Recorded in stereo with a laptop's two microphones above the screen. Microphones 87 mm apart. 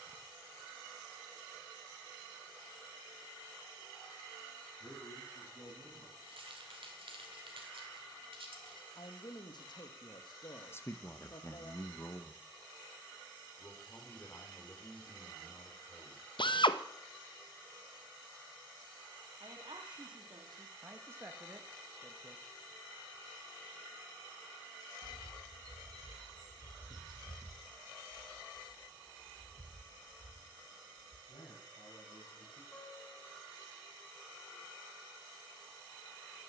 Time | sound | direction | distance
4.8 | a man speaking | 45° left (ahead or behind) | 8.5 m
6.2 | keys jangling | 85° right | 2.5 m
8.9 | a man speaking | 55° left (ahead or behind) | 1.5 m
10.7 | a man speaking | 25° left (ahead or behind) | 0.8 m
13.6 | a man speaking | 25° left (ahead or behind) | 4 m
16.4 | a drill | 65° left (ahead or behind) | 0.7 m
19.4 | a woman speaking | 60° right (ahead or behind) | 1.7 m
20.8 | a man speaking | 30° right (ahead or behind) | 0.9 m
25.0 | a bird | 50° right (ahead or behind) | 2.5 m
31.3 | a man speaking | 55° left (ahead or behind) | 6.5 m
32.7 | a guitar | 20° left (ahead or behind) | 3.5 m